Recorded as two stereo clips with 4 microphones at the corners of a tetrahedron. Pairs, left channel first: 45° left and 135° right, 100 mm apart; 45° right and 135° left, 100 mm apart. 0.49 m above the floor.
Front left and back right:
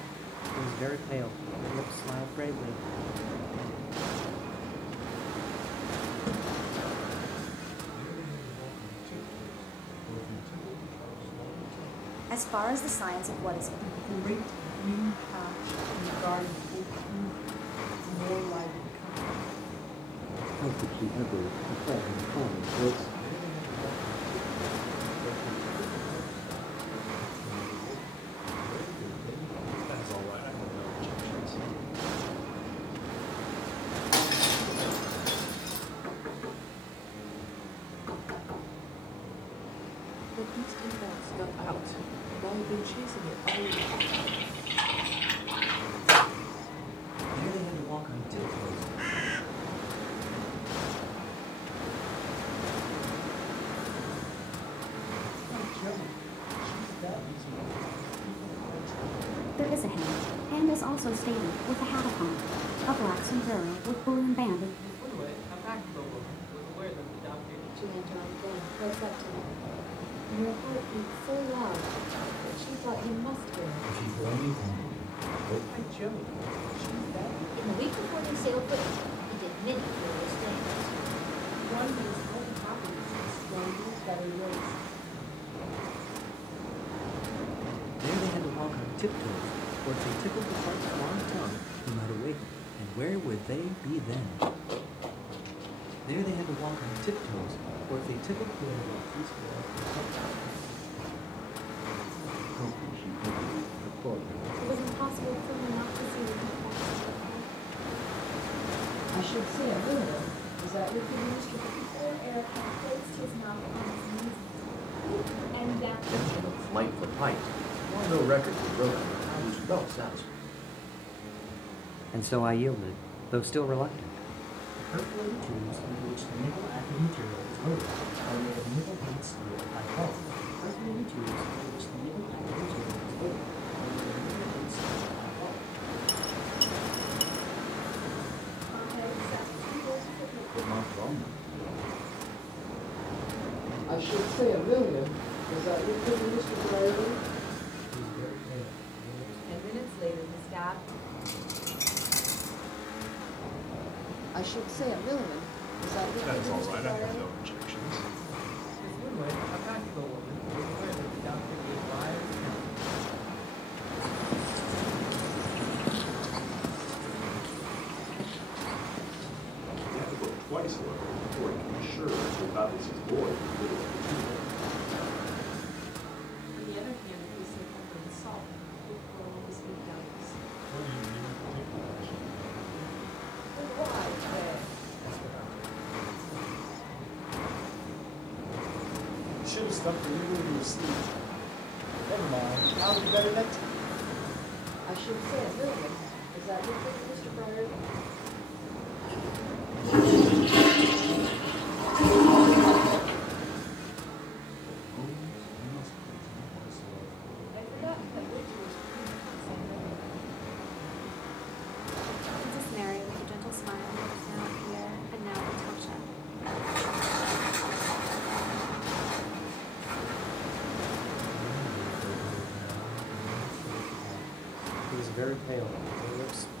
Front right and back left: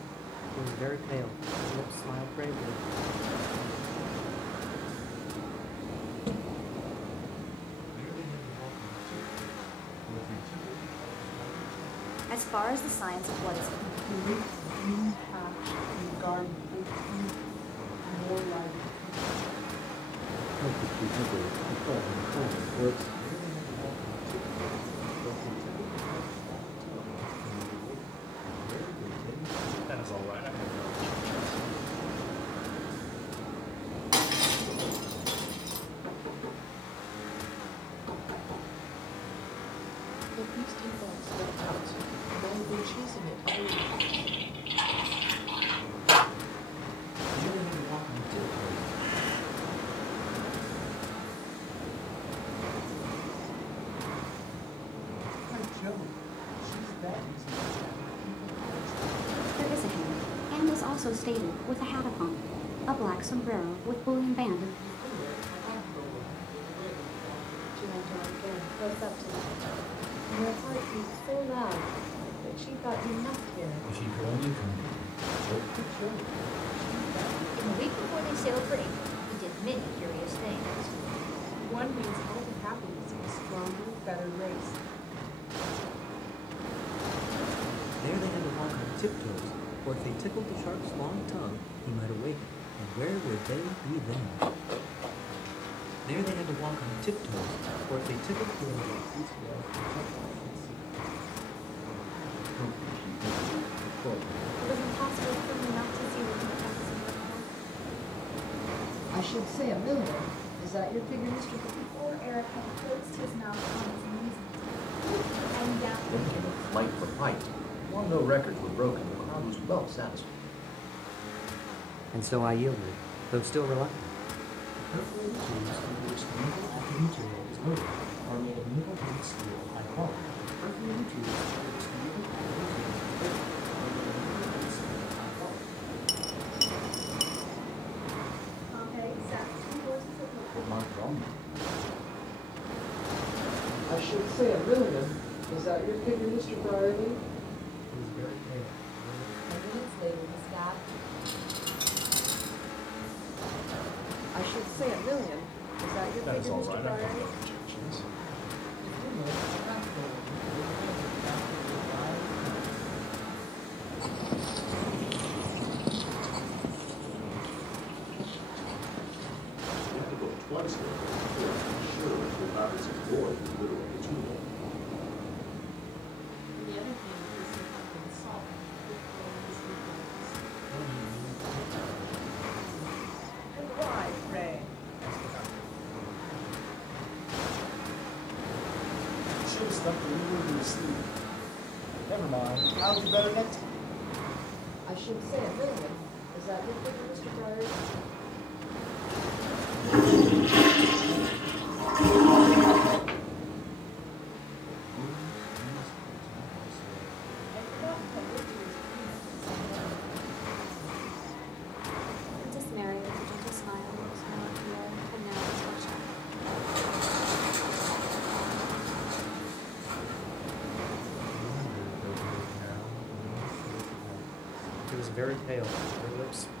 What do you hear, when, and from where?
0.6 s a man speaking: 5° right, 0.7 m
6.3 s a thud: 165° left, 1.7 m
7.9 s a man speaking: 55° left, 2.5 m
12.3 s a woman speaking: 110° right, 1.0 m
13.8 s a woman speaking: 10° right, 2.5 m
20.6 s a man speaking: 85° left, 0.8 m
23.2 s a man speaking: 85° left, 2.5 m
29.9 s a man speaking: 55° left, 1.8 m
34.1 s breaking glass: 95° left, 2 m
36.0 s knocking: 160° left, 4 m
40.4 s a woman speaking: 15° right, 1.3 m
43.5 s typing on a keyboard: 110° left, 3.5 m
47.3 s a man speaking: 105° left, 3 m
49.0 s a bird: 135° left, 1.9 m
55.5 s a woman speaking: 80° left, 2 m
59.6 s a woman speaking: 70° left, 1.2 m
64.8 s a man speaking: 150° left, 4 m
67.8 s a woman speaking: 120° right, 1.7 m
73.9 s a man speaking: 135° right, 1.5 m
75.7 s a woman speaking: 130° left, 2 m
77.6 s a woman speaking: 140° right, 1.6 m
81.6 s a woman speaking: 140° right, 1.3 m
88.0 s a man speaking: 5° right, 1.0 m
94.1 s running footsteps: 65° left, 5.5 m; by 96.0 s 80° left, 6.5 m
96.0 s a man speaking: 35° left, 1.5 m
98.6 s a man speaking: 20° left, 5 m
102.5 s a man speaking: 90° right, 1.5 m
104.6 s a woman speaking: 130° right, 1.7 m
109.1 s a woman speaking: 40° left, 5 m
111.8 s a woman speaking: 15° left, 2.5 m
116.1 s a man speaking: 80° right, 1.8 m
122.1 s a man speaking: 100° left, 0.7 m
124.8 s a man speaking: 160° left, 3.5 m
130.5 s a man speaking: 70° left, 3.5 m
136.1 s a dropped coin: 140° right, 0.7 m
138.7 s a woman speaking: 80° left, 6 m
140.5 s a man speaking: straight behind, 1.9 m
143.9 s a woman speaking: 30° left, 2 m
147.9 s a man speaking: 15° left, 4 m
149.5 s a woman speaking: 125° left, 2 m
150.9 s a dropped coin: 105° left, 0.8 m
154.3 s a woman speaking: 75° left, 1.0 m
156.2 s a man speaking: 55° right, 1.5 m
158.8 s a man speaking: 160° left, 2 m
164.0 s footsteps: 20° right, 1.2 m; by 169.8 s 140° left, 4 m
169.9 s a man speaking: 125° left, 4 m
176.6 s a woman speaking: 100° left, 3.5 m
180.7 s a man speaking: 80° left, 6.5 m
183.5 s a man speaking: 55° left, 2 m
189.4 s a man speaking: 90° right, 1.7 m
192.6 s a bird: 5° right, 0.8 m
194.9 s a woman speaking: 155° left, 1.6 m
197.8 s a toilet flushing: 75° left, 4 m
203.1 s a cupboard door: 55° left, 3.5 m
204.6 s a man speaking: 105° left, 3.5 m
207.5 s a woman speaking: 100° right, 2 m
212.4 s a woman speaking: 160° left, 1.2 m
216.4 s crushing: 115° left, 4 m
221.3 s a man speaking: 85° left, 6.5 m
224.9 s a man speaking: 45° left, 1.1 m